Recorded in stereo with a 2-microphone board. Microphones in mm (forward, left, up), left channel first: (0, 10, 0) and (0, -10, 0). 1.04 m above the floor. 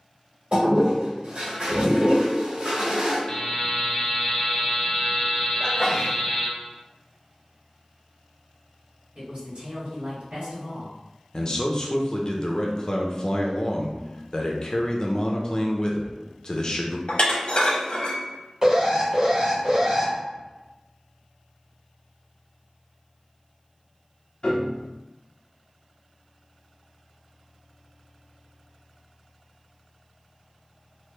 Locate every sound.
0.5 s a toilet flushing: 70° right (ahead or behind), 1.7 m
3.3 s a buzzer: 45° left (ahead or behind), 1.2 m
5.6 s a sneeze: 25° left (ahead or behind), 0.7 m
9.2 s a man speaking: 80° right, 1.9 m
11.3 s a man speaking: 30° left (ahead or behind), 0.6 m
17.1 s dishes clattering: 50° left (ahead or behind), 0.8 m
18.6 s an alarm: 35° right (ahead or behind), 1.3 m
24.4 s a piano: 45° left (ahead or behind), 0.8 m